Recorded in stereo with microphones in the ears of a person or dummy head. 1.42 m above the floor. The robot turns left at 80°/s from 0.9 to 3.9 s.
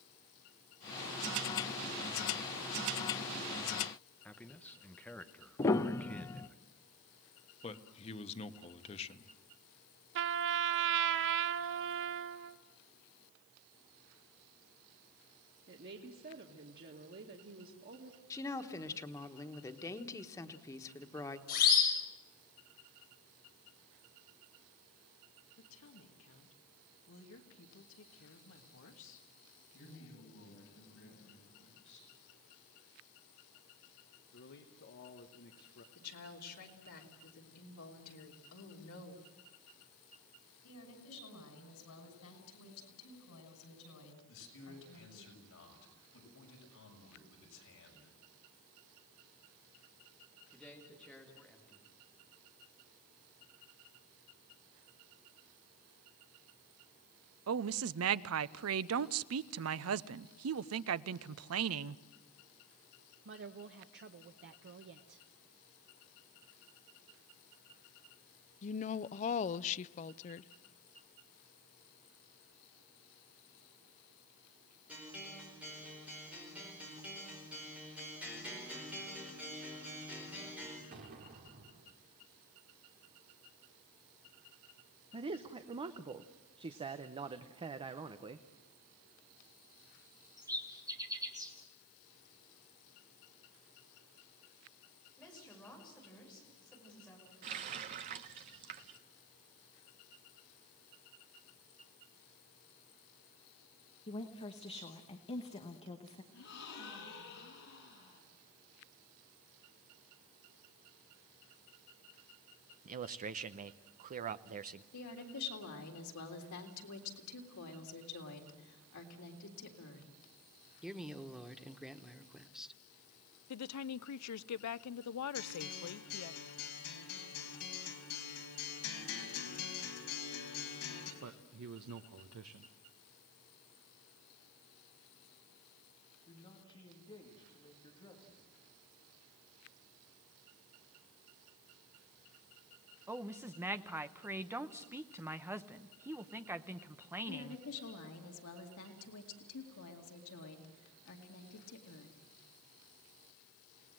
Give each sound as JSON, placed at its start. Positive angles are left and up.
{"t": 4.2, "sound": "a man speaking", "side_deg": 10, "distance_m": 1.0}
{"t": 5.6, "sound": "a piano", "side_deg": 15, "distance_m": 0.6}
{"t": 7.6, "sound": "a man speaking", "side_deg": 35, "distance_m": 1.1}
{"t": 10.2, "sound": "a trumpet", "side_deg": -65, "distance_m": 0.7}
{"t": 15.7, "sound": "a woman speaking", "side_deg": -55, "distance_m": 2.0}
{"t": 18.3, "sound": "a woman speaking", "side_deg": 15, "distance_m": 1.3}
{"t": 21.5, "sound": "a siren", "side_deg": 50, "distance_m": 7.0}
{"t": 25.6, "sound": "a woman speaking", "side_deg": 65, "distance_m": 2.5}
{"t": 29.7, "sound": "a man speaking", "side_deg": 65, "distance_m": 10.0}
{"t": 34.3, "sound": "a man speaking", "side_deg": 50, "distance_m": 1.2}
{"t": 36.0, "sound": "a woman speaking", "side_deg": 80, "distance_m": 3.5}
{"t": 40.6, "sound": "a woman speaking", "side_deg": 85, "distance_m": 6.0}
{"t": 44.3, "sound": "a man speaking", "side_deg": 75, "distance_m": 7.5}
{"t": 50.5, "sound": "a man speaking", "side_deg": 5, "distance_m": 2.5}
{"t": 57.5, "sound": "a woman speaking", "side_deg": -70, "distance_m": 0.6}
{"t": 63.2, "sound": "a woman speaking", "side_deg": -60, "distance_m": 0.9}
{"t": 68.6, "sound": "a woman speaking", "side_deg": 35, "distance_m": 0.5}
{"t": 74.9, "sound": "a guitar", "side_deg": -5, "distance_m": 5.0}
{"t": 80.9, "sound": "an explosion", "side_deg": -40, "distance_m": 1.6}
{"t": 85.1, "sound": "a man speaking", "side_deg": -25, "distance_m": 0.7}
{"t": 90.4, "sound": "a bird", "side_deg": -15, "distance_m": 1.3}
{"t": 95.2, "sound": "a woman speaking", "side_deg": 10, "distance_m": 7.5}
{"t": 97.4, "sound": "a running tap", "side_deg": -30, "distance_m": 0.6}
{"t": 104.1, "sound": "a woman speaking", "side_deg": 30, "distance_m": 1.1}
{"t": 106.3, "sound": "a gasp", "side_deg": 70, "distance_m": 5.5}
{"t": 112.8, "sound": "a man speaking", "side_deg": -35, "distance_m": 0.7}
{"t": 114.9, "sound": "a woman speaking", "side_deg": 85, "distance_m": 3.5}
{"t": 120.8, "sound": "a man speaking", "side_deg": -5, "distance_m": 1.4}
{"t": 123.5, "sound": "a woman speaking", "side_deg": 80, "distance_m": 0.5}
{"t": 125.3, "sound": "a guitar", "side_deg": 70, "distance_m": 4.5}
{"t": 131.2, "sound": "a man speaking", "side_deg": -70, "distance_m": 1.0}
{"t": 136.3, "sound": "a man speaking", "side_deg": 25, "distance_m": 2.5}
{"t": 143.1, "sound": "a woman speaking", "side_deg": -10, "distance_m": 0.8}
{"t": 147.3, "sound": "a woman speaking", "side_deg": 80, "distance_m": 2.5}